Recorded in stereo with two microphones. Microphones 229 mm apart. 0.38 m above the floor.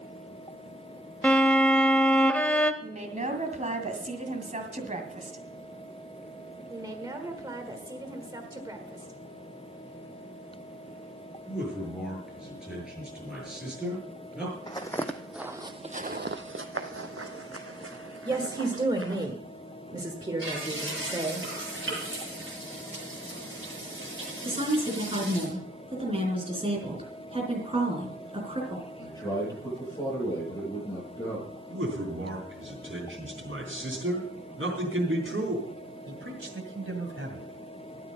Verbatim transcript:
He made no reply, but seated himself to breakfast. He made no reply, but seated himself to breakfast. You have remarked his attentions to my sister? No. Yes, he's doing me, Missus Peter Van Dusen would say. Besides the department that the man was disabled, had been crawling, a cripple. He tried to put the thought away, but it would not go. You have remarked his attentions to my sister? Nothing can be true. He preached the kingdom of heaven.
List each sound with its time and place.
1.2 s a violin: 5° left (ahead or behind), 0.6 m
2.8 s a woman speaking: 35° right (ahead or behind), 2 m
6.7 s a woman speaking: 15° right (ahead or behind), 1.4 m
11.5 s a man speaking: 5° right (ahead or behind), 6.5 m
14.7 s footsteps: 20° left (ahead or behind), 1.3 m; by 19.2 s 70° right (ahead or behind), 3 m
18.2 s a woman speaking: 20° right (ahead or behind), 1.3 m
20.4 s frying: 60° right (ahead or behind), 7 m
24.4 s a woman speaking: 25° right (ahead or behind), 4 m
29.0 s a man speaking: 15° left (ahead or behind), 9.5 m
31.7 s a man speaking: 65° right (ahead or behind), 3.5 m
36.1 s a man speaking: 60° right (ahead or behind), 2.5 m